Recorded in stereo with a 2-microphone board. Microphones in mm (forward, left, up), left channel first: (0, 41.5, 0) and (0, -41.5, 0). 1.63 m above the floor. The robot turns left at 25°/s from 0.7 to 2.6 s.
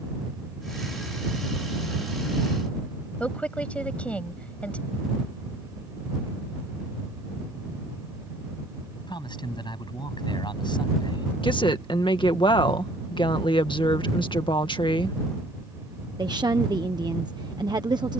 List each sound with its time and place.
3.2 s a woman speaking: 15° left (ahead or behind)
9.1 s a man speaking: 70° left (ahead or behind)
11.4 s a woman speaking: 80° left
16.2 s a woman speaking: 60° right (ahead or behind)